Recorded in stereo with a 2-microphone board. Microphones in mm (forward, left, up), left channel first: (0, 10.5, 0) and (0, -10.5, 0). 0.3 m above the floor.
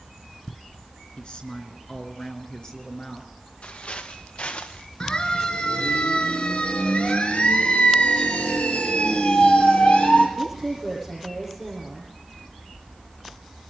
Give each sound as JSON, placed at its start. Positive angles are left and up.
{"t": 1.2, "sound": "a woman speaking", "side_deg": 50, "distance_m": 4.0}
{"t": 3.6, "sound": "footsteps", "side_deg": 75, "distance_m": 2.5}
{"t": 5.0, "sound": "a siren", "side_deg": 45, "distance_m": 4.0}
{"t": 10.4, "sound": "a woman speaking", "side_deg": -5, "distance_m": 9.0}